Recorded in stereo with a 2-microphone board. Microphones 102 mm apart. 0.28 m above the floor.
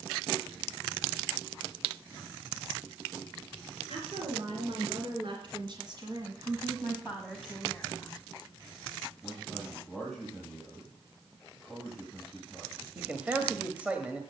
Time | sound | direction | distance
3.9 | a woman speaking | 70° right (ahead or behind) | 3.5 m
9.2 | a man speaking | centre (ahead or behind) | 6 m
12.9 | a man speaking | 15° right (ahead or behind) | 1.3 m